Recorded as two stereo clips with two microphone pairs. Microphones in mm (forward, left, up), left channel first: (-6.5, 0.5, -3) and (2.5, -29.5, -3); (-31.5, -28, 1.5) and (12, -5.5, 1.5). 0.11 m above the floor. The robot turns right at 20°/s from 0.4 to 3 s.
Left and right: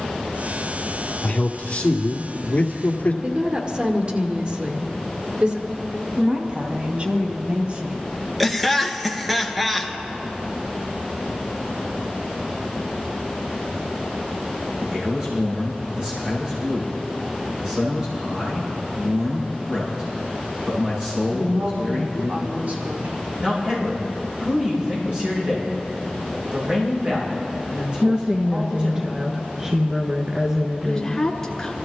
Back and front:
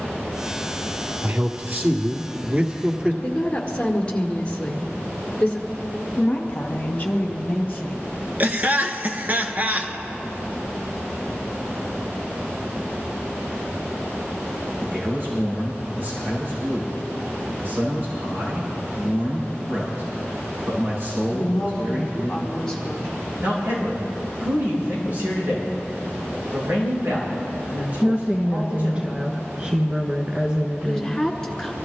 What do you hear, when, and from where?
1.2 s a man speaking: 55° left, 2.0 m; by 3.1 s 90° left, 2.0 m
3.2 s a woman speaking: 95° right, 2 m
6.2 s a woman speaking: 105° right, 2.5 m
8.4 s laughter: 15° left, 1.3 m
14.8 s a man speaking: 15° right, 6 m
21.3 s a woman speaking: 75° right, 5.5 m
23.4 s a man speaking: 25° right, 7 m
28.0 s a woman speaking: 20° right, 1.3 m
30.8 s a woman speaking: 150° left, 1.3 m